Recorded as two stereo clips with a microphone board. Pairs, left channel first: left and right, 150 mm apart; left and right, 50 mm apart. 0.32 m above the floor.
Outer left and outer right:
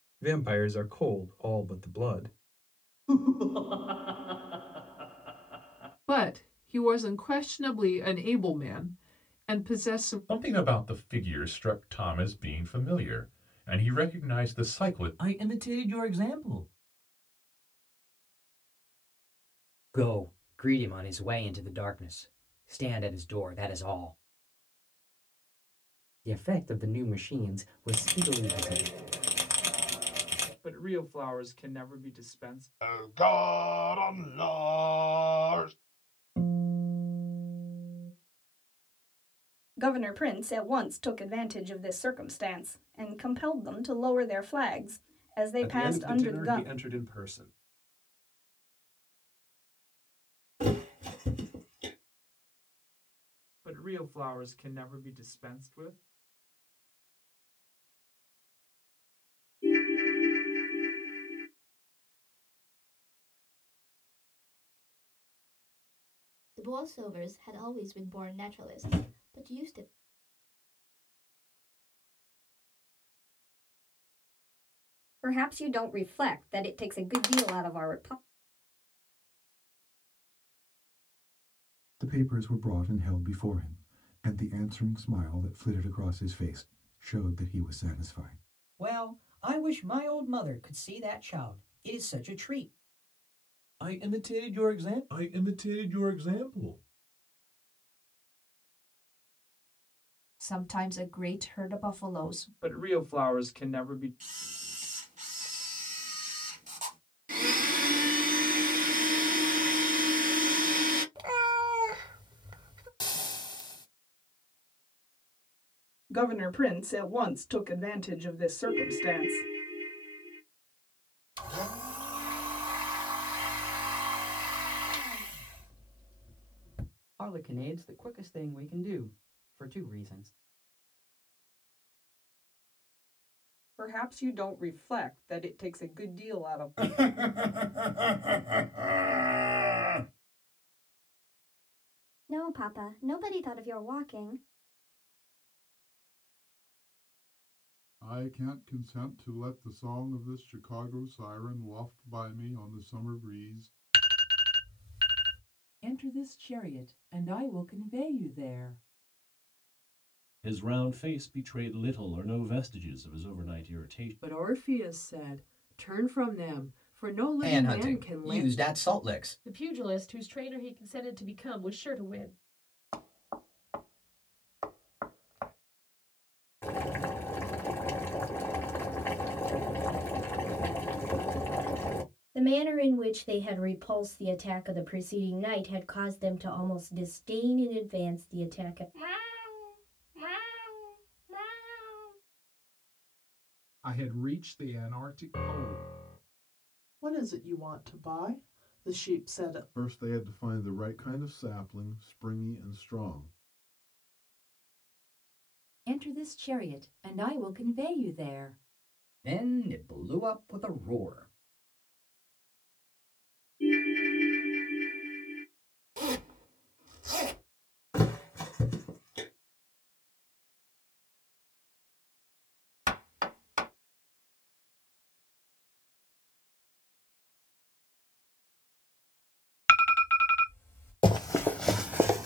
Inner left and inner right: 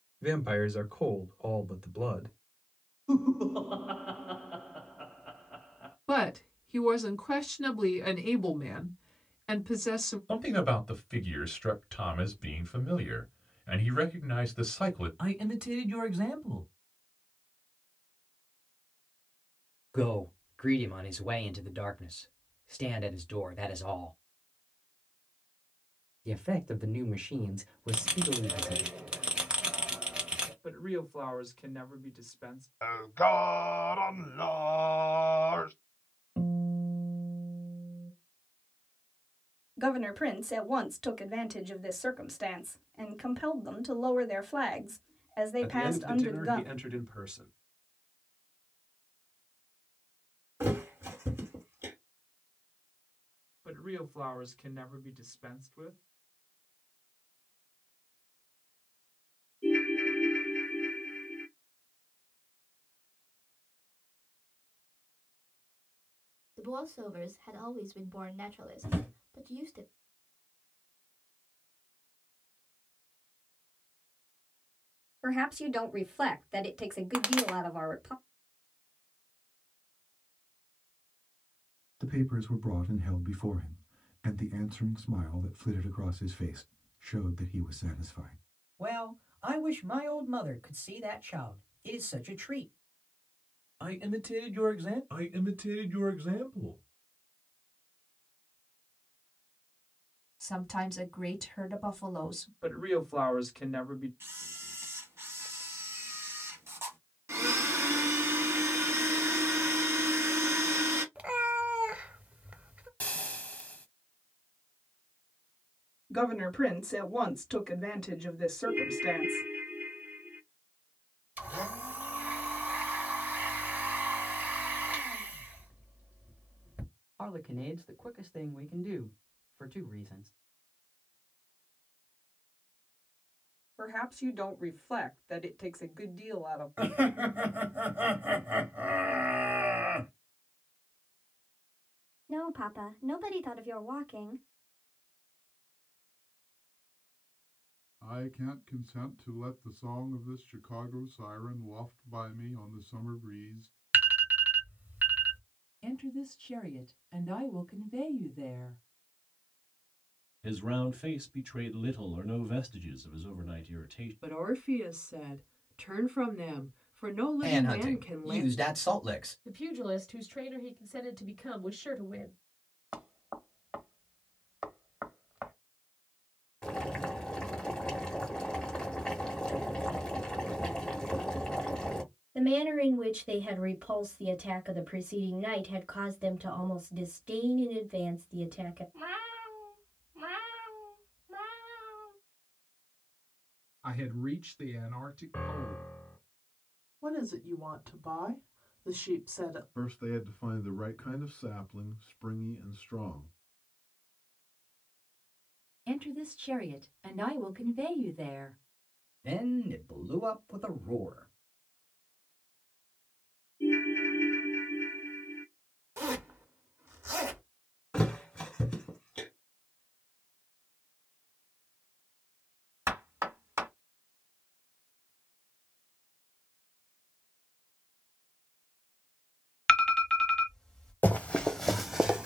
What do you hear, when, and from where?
0.2 s a man speaking: 15° right (ahead or behind), 1.2 m
3.1 s laughter: 5° right (ahead or behind), 1.3 m
6.1 s a woman speaking: 10° left (ahead or behind), 1.1 m
10.3 s a man speaking: 10° left (ahead or behind), 1.6 m
15.2 s a man speaking: 15° right (ahead or behind), 1.6 m
19.9 s a man speaking: 20° left (ahead or behind), 0.8 m
26.2 s a man speaking: 20° right (ahead or behind), 1.0 m
27.9 s a bell: 20° right (ahead or behind), 0.9 m
30.6 s a woman speaking: centre (ahead or behind), 1.1 m
32.8 s singing: 50° left (ahead or behind), 0.7 m
36.4 s a guitar: 30° right (ahead or behind), 1.2 m
39.8 s a woman speaking: 5° right (ahead or behind), 0.9 m
45.6 s a man speaking: 20° right (ahead or behind), 1.3 m
50.6 s a thud: 60° right (ahead or behind), 1.3 m
53.6 s a woman speaking: 15° right (ahead or behind), 1.4 m
59.6 s a ringtone: 20° left (ahead or behind), 0.7 m
66.6 s a woman speaking: 45° right (ahead or behind), 1.2 m
68.8 s a drawer: 45° right (ahead or behind), 1.5 m
75.2 s a woman speaking: 10° right (ahead or behind), 1.3 m
77.1 s a pop: 25° right (ahead or behind), 0.5 m
82.0 s a man speaking: 20° right (ahead or behind), 1.8 m
88.8 s a man speaking: 45° right (ahead or behind), 1.6 m
93.8 s a man speaking: 40° right (ahead or behind), 1.6 m
95.1 s a man speaking: 35° right (ahead or behind), 1.6 m
100.4 s a woman speaking: 5° left (ahead or behind), 1.6 m
102.6 s a woman speaking: 5° left (ahead or behind), 1.2 m
104.2 s a camera shutter: 55° right (ahead or behind), 0.8 m
107.3 s a blender: 70° right (ahead or behind), 0.8 m
111.2 s a cat meowing: 30° right (ahead or behind), 0.5 m
113.0 s frying: 30° left (ahead or behind), 0.6 m
116.1 s a woman speaking: 15° left (ahead or behind), 1.5 m
118.7 s a ringtone: 40° right (ahead or behind), 1.0 m
121.4 s a blender: 35° right (ahead or behind), 1.1 m
127.2 s a man speaking: 25° right (ahead or behind), 1.5 m
133.8 s a woman speaking: centre (ahead or behind), 1.3 m
136.8 s laughter: 35° right (ahead or behind), 1.7 m
142.3 s a woman speaking: 30° right (ahead or behind), 1.7 m
148.0 s a man speaking: 25° right (ahead or behind), 1.8 m
153.9 s an alarm: 35° right (ahead or behind), 1.6 m
155.8 s a woman speaking: 20° left (ahead or behind), 1.3 m
160.4 s a man speaking: 20° right (ahead or behind), 1.9 m
164.2 s a woman speaking: 25° right (ahead or behind), 1.2 m
167.4 s a man speaking: 5° left (ahead or behind), 1.6 m
169.4 s a woman speaking: 5° right (ahead or behind), 1.8 m
172.9 s knocking: 25° right (ahead or behind), 0.9 m
176.6 s boiling: 15° left (ahead or behind), 1.0 m
182.3 s a woman speaking: 25° right (ahead or behind), 1.1 m
188.9 s a cat meowing: 55° right (ahead or behind), 1.0 m
193.8 s a man speaking: 20° right (ahead or behind), 1.8 m
195.3 s a piano: 35° left (ahead or behind), 0.8 m
197.0 s a woman speaking: 40° right (ahead or behind), 1.4 m
199.8 s a man speaking: 25° left (ahead or behind), 1.1 m
205.9 s a woman speaking: 25° right (ahead or behind), 1.4 m
209.2 s a man speaking: 30° right (ahead or behind), 1.2 m
213.6 s a ringtone: 70° left (ahead or behind), 0.5 m
216.0 s a zipper: 65° right (ahead or behind), 1.1 m
217.9 s a thud: 20° left (ahead or behind), 1.1 m
222.9 s knocking: 60° right (ahead or behind), 1.1 m
229.7 s an alarm: 15° left (ahead or behind), 0.8 m
231.0 s running footsteps: 35° left (ahead or behind), 0.6 m; by 232.3 s 25° right (ahead or behind), 0.6 m